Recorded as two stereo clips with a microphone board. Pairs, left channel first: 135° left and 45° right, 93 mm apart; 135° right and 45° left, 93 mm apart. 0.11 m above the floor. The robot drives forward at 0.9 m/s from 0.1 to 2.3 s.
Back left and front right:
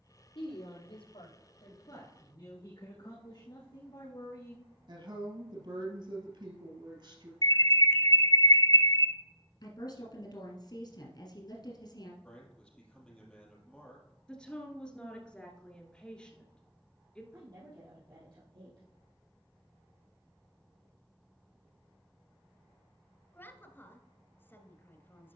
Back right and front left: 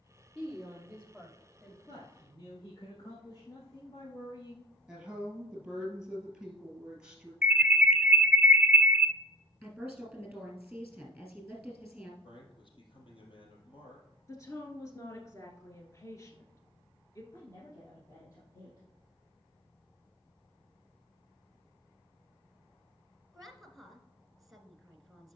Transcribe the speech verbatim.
He, on his part, had slept and knew he could accomplish nothing by worrying. At home, the burdens of the people were extreme. I burst open the door and seized him as he lifted his hand. Frank was becoming a man of mark. The tone was not exactly impatient. It I'll never get out of bed until eight. Grandpapa, suddenly cried Franz.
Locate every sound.
0.3 s a woman speaking: 135° left, 3.5 m; by 1.7 s 145° left, 4.5 m
1.8 s a man speaking: 175° left, 4.5 m
4.9 s a woman speaking: 35° right, 2 m
7.4 s an alarm: 125° left, 1.5 m
9.6 s a woman speaking: 135° left, 2 m
12.2 s a man speaking: 145° right, 3.5 m
14.3 s a woman speaking: 150° right, 1.5 m
17.3 s a woman speaking: 80° right, 3.5 m
23.3 s a woman speaking: 135° left, 1.2 m